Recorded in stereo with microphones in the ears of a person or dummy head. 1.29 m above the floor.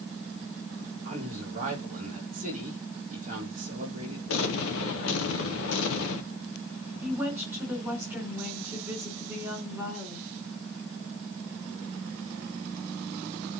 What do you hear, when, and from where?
1.1 s a man speaking: 35° right (ahead or behind), 4.5 m
4.3 s an explosion: 80° left, 2.5 m
7.0 s a woman speaking: 10° right (ahead or behind), 4.5 m